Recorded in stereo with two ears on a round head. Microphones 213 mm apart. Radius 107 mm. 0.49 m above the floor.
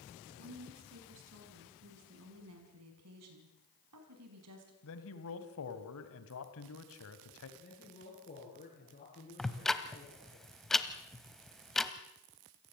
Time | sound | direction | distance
0.3 | a woman speaking | 55° right (ahead or behind) | 7 m
4.8 | a man speaking | 65° left (ahead or behind) | 2.5 m
7.6 | a man speaking | 35° left (ahead or behind) | 8 m
9.4 | ticking | centre (ahead or behind) | 1.2 m